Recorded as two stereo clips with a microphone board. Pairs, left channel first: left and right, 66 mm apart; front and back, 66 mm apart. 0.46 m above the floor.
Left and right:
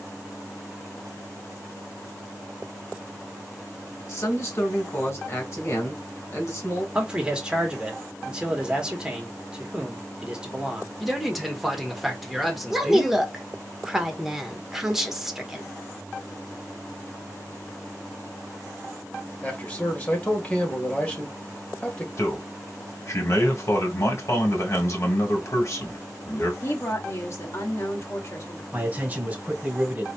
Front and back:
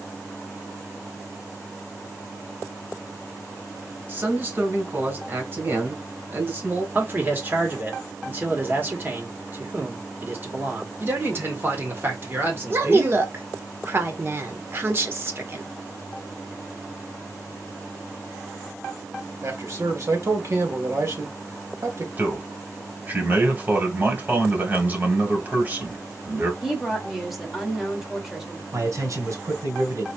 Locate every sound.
4.1 s a man speaking: 130° left, 1.9 m
7.0 s a man speaking: 155° right, 1.6 m
11.0 s a man speaking: 175° right, 1.4 m
12.7 s a woman speaking: 170° right, 1.0 m
19.4 s a man speaking: 155° left, 1.4 m
22.2 s a man speaking: 125° left, 1.7 m
26.6 s a woman speaking: 95° left, 1.6 m
28.7 s a man speaking: 155° right, 2 m